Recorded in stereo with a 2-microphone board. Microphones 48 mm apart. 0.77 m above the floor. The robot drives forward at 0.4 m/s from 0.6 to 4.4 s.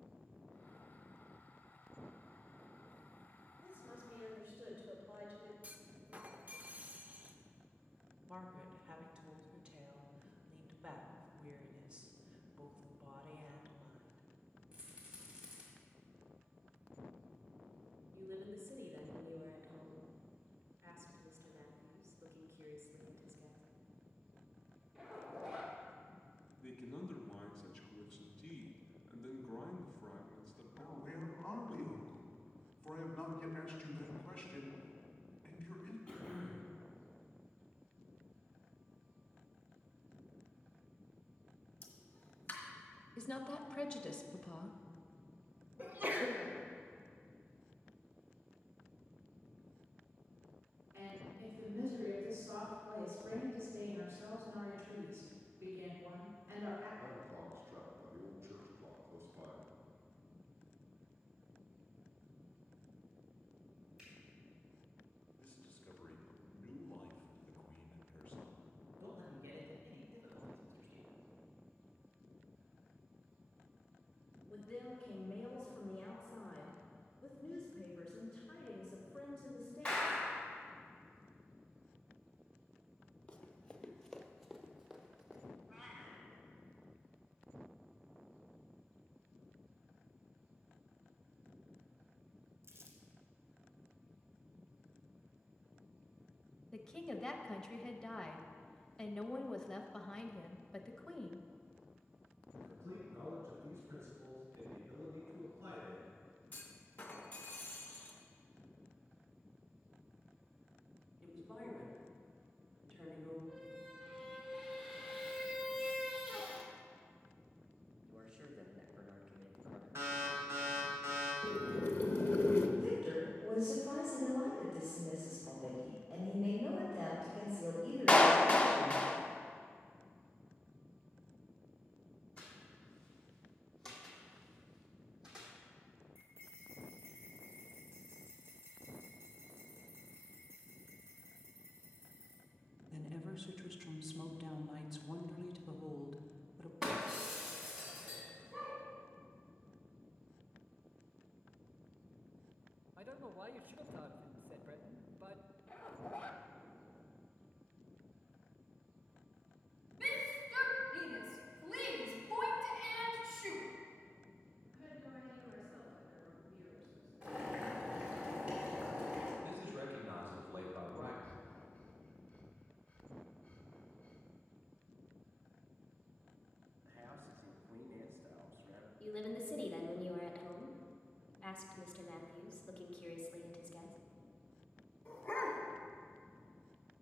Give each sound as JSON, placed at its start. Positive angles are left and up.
{"t": 3.6, "sound": "a woman speaking", "side_deg": -30, "distance_m": 2.5}
{"t": 5.6, "sound": "a clunk", "side_deg": -30, "distance_m": 0.5}
{"t": 8.3, "sound": "a woman speaking", "side_deg": -20, "distance_m": 1.2}
{"t": 14.7, "sound": "a rattle", "side_deg": -20, "distance_m": 2.0}
{"t": 18.1, "sound": "a woman speaking", "side_deg": -70, "distance_m": 2.0}
{"t": 24.9, "sound": "a zipper", "side_deg": 0, "distance_m": 1.9}
{"t": 26.6, "sound": "a man speaking", "side_deg": 20, "distance_m": 0.9}
{"t": 30.8, "sound": "a man speaking", "side_deg": 35, "distance_m": 2.0}
{"t": 36.1, "sound": "throat clearing", "side_deg": 30, "distance_m": 3.0}
{"t": 41.8, "sound": "a pop", "side_deg": 45, "distance_m": 1.2}
{"t": 43.2, "sound": "a woman speaking", "side_deg": 25, "distance_m": 0.6}
{"t": 45.8, "sound": "a sneeze", "side_deg": -40, "distance_m": 1.2}
{"t": 50.9, "sound": "a woman speaking", "side_deg": -60, "distance_m": 2.0}
{"t": 57.0, "sound": "a man speaking", "side_deg": -65, "distance_m": 1.8}
{"t": 64.0, "sound": "a finger snap", "side_deg": -10, "distance_m": 3.5}
{"t": 65.4, "sound": "a man speaking", "side_deg": 40, "distance_m": 1.1}
{"t": 69.0, "sound": "a man speaking", "side_deg": -65, "distance_m": 3.0}
{"t": 74.5, "sound": "a woman speaking", "side_deg": 20, "distance_m": 1.6}
{"t": 79.8, "sound": "a clap", "side_deg": 25, "distance_m": 3.0}
{"t": 83.3, "sound": "running footsteps", "side_deg": 30, "distance_m": 0.9}
{"t": 85.7, "sound": "a cat meowing", "side_deg": 5, "distance_m": 1.7}
{"t": 92.6, "sound": "crumpling", "side_deg": -65, "distance_m": 1.5}
{"t": 96.7, "sound": "a woman speaking", "side_deg": 15, "distance_m": 0.5}
{"t": 102.5, "sound": "a man speaking", "side_deg": -65, "distance_m": 3.5}
{"t": 106.5, "sound": "a clunk", "side_deg": 40, "distance_m": 1.0}
{"t": 111.2, "sound": "a woman speaking", "side_deg": 5, "distance_m": 3.0}
{"t": 113.5, "sound": "a squeak", "side_deg": -5, "distance_m": 1.3}
{"t": 118.1, "sound": "a man speaking", "side_deg": -15, "distance_m": 0.8}
{"t": 120.0, "sound": "an alarm", "side_deg": -55, "distance_m": 3.0}
{"t": 121.4, "sound": "boiling", "side_deg": 50, "distance_m": 0.7}
{"t": 122.8, "sound": "a woman speaking", "side_deg": 0, "distance_m": 2.0}
{"t": 128.1, "sound": "a clap", "side_deg": 30, "distance_m": 0.6}
{"t": 132.4, "sound": "footsteps", "side_deg": 30, "distance_m": 2.5}
{"t": 136.2, "sound": "cutlery clinking", "side_deg": -50, "distance_m": 3.0}
{"t": 142.9, "sound": "a woman speaking", "side_deg": 0, "distance_m": 1.0}
{"t": 146.8, "sound": "breaking glass", "side_deg": -5, "distance_m": 2.5}
{"t": 153.0, "sound": "a man speaking", "side_deg": -40, "distance_m": 0.5}
{"t": 155.7, "sound": "a zipper", "side_deg": 35, "distance_m": 0.6}
{"t": 160.0, "sound": "a shout", "side_deg": 5, "distance_m": 2.0}
{"t": 164.7, "sound": "a woman speaking", "side_deg": 10, "distance_m": 2.5}
{"t": 167.2, "sound": "boiling", "side_deg": -20, "distance_m": 2.5}
{"t": 169.4, "sound": "a man speaking", "side_deg": -45, "distance_m": 2.5}
{"t": 171.2, "sound": "breathing", "side_deg": 40, "distance_m": 1.3}
{"t": 176.8, "sound": "a man speaking", "side_deg": -60, "distance_m": 1.2}
{"t": 179.0, "sound": "a woman speaking", "side_deg": 30, "distance_m": 1.1}
{"t": 185.1, "sound": "a dog barking", "side_deg": 40, "distance_m": 1.5}